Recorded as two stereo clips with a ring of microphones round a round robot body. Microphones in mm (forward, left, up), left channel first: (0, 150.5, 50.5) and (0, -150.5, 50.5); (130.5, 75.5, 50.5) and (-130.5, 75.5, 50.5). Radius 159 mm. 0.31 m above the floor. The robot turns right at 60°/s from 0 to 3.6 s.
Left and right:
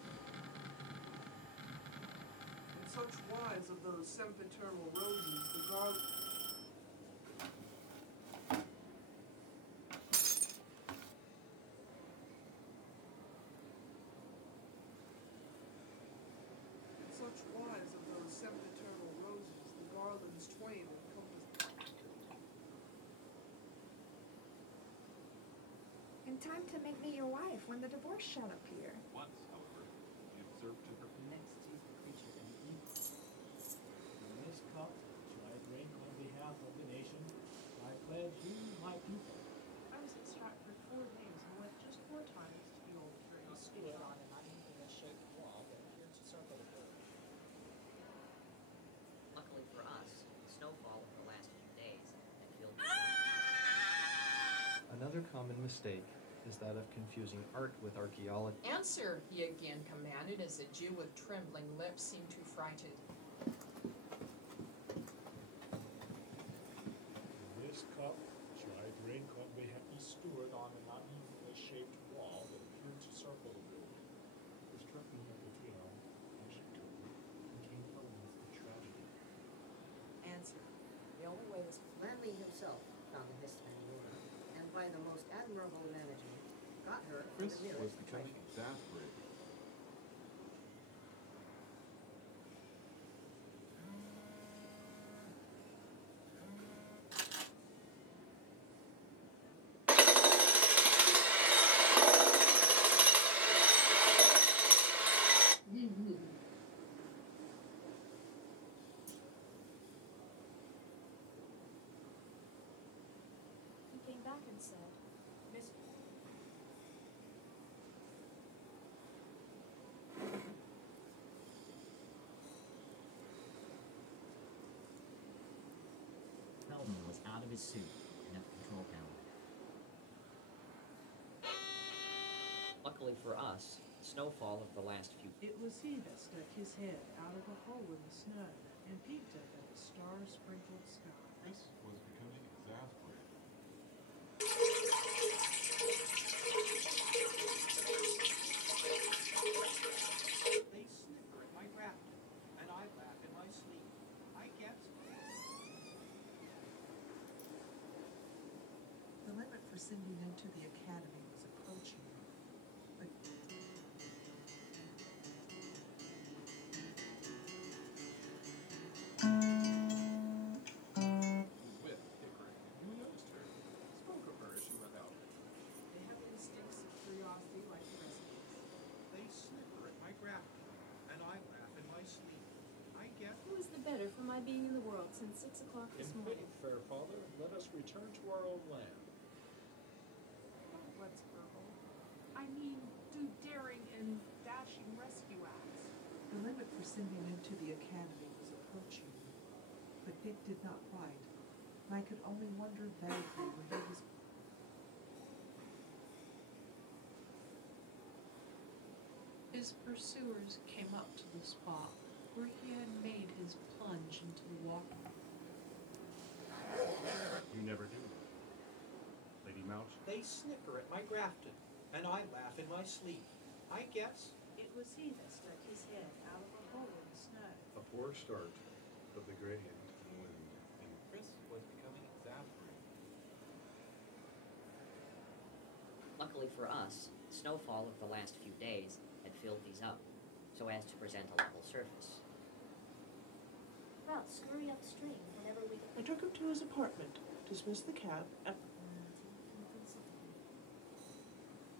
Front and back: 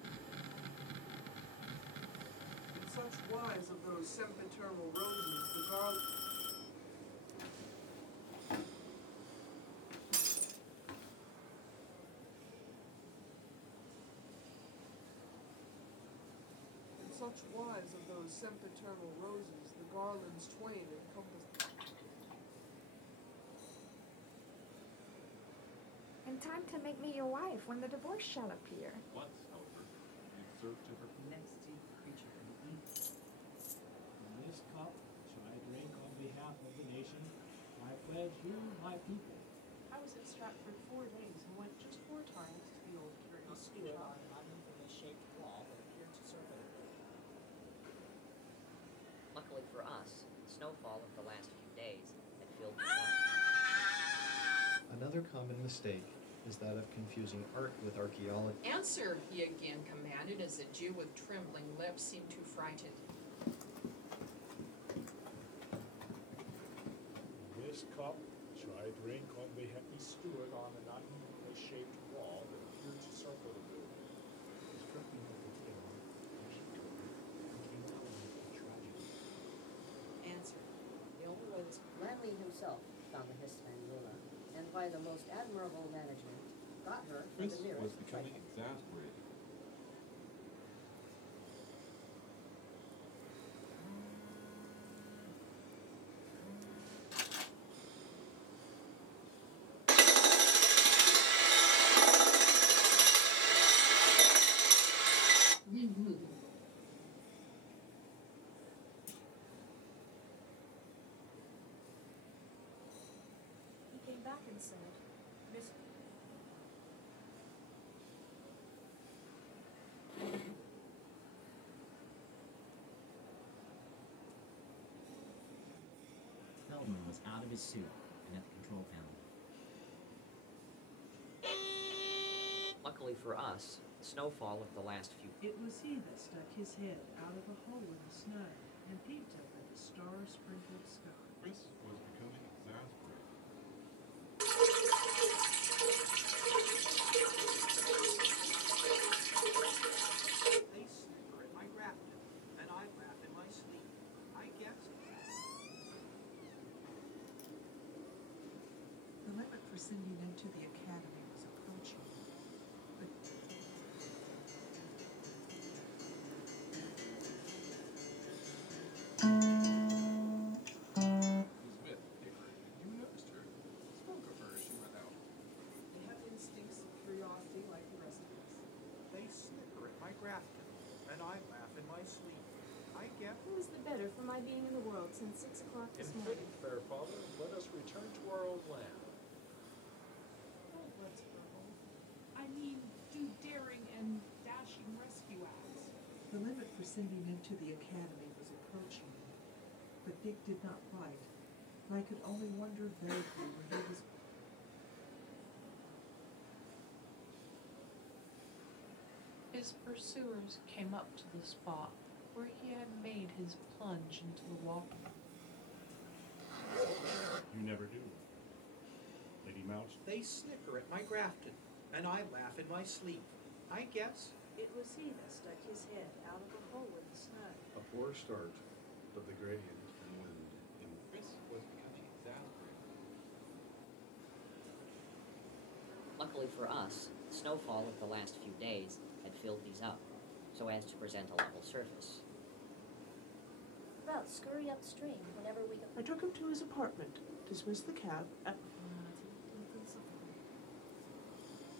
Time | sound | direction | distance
2.7 | a woman speaking | 75° right | 3.5 m
5.0 | a phone ringing | 25° right | 1.9 m
7.4 | a drawer | 60° right | 0.6 m
10.1 | breaking glass | 135° right | 0.6 m
17.0 | a woman speaking | 120° left | 1.1 m
21.5 | a splash | 20° right | 3 m
26.2 | a woman speaking | 75° left | 0.9 m
29.1 | a man speaking | 35° right | 2.5 m
31.2 | a man speaking | 15° right | 2.5 m
32.9 | keys jangling | 20° right | 0.9 m
34.2 | a man speaking | 30° right | 2.5 m
39.9 | a woman speaking | 110° left | 1.9 m
43.5 | a man speaking | 30° right | 1.5 m
49.3 | a man speaking | 85° left | 1.3 m
52.8 | a scream | 20° right | 2.5 m
54.9 | a man speaking | 10° left | 1.3 m
58.6 | a woman speaking | 160° left | 1.5 m
63.1 | running footsteps | 10° left | 0.8 m
67.4 | a man speaking | 85° right | 1.0 m
69.9 | a man speaking | 130° right | 1.2 m
74.7 | a man speaking | 35° right | 3.5 m
80.2 | a woman speaking | 160° right | 1.1 m
82.0 | a man speaking | 60° right | 1.5 m
87.4 | a man speaking | 25° right | 0.9 m
93.7 | a phone buzzing | 15° right | 2.5 m
97.1 | crumpling | 40° right | 2.5 m
99.9 | hammering | 175° right | 0.7 m
105.7 | laughter | 100° left | 1.3 m
109.1 | a clunk | 10° right | 0.8 m
113.9 | a woman speaking | 150° left | 1.8 m
120.1 | a drawer | 25° right | 0.7 m
126.7 | a man speaking | 10° right | 2.5 m
131.4 | a violin | 65° left | 1.0 m
132.8 | a man speaking | 90° right | 0.9 m
135.4 | a woman speaking | 40° right | 3 m
141.4 | a man speaking | 15° right | 2.5 m
144.4 | dripping | 155° left | 0.7 m
150.7 | a man speaking | 25° right | 3.5 m
155.0 | a squeak | 5° right | 1.9 m
159.2 | a woman speaking | 10° right | 2.5 m
163.2 | a guitar | 55° right | 1.3 m
169.2 | a guitar | 80° left | 1.1 m
171.5 | a man speaking | 25° right | 3 m
174.5 | keys jangling | 50° right | 1.2 m
175.9 | a woman speaking | 40° right | 2.5 m
179.1 | a man speaking | 75° left | 1.0 m
183.5 | a woman speaking | 55° right | 1.2 m
186.0 | a man speaking | 80° right | 1.1 m
190.7 | a woman speaking | 15° right | 1.0 m
196.3 | a woman speaking | 35° right | 3 m
203.1 | a cough | 10° right | 1.2 m
209.5 | a woman speaking | 95° right | 1.1 m
214.9 | a zipper | 175° right | 0.8 m
217.5 | a man speaking | 15° right | 0.9 m
220.1 | a man speaking | 145° left | 1.2 m
224.6 | a woman speaking | 105° left | 1.3 m
227.8 | a man speaking | 140° left | 1.1 m
231.1 | a man speaking | 165° left | 1.2 m
236.2 | a man speaking | 130° left | 0.9 m
241.4 | a clap | 55° right | 1.4 m
244.1 | a woman speaking | 110° left | 1.6 m
246.0 | a woman speaking | 55° right | 1.0 m
248.6 | a woman speaking | 130° left | 2 m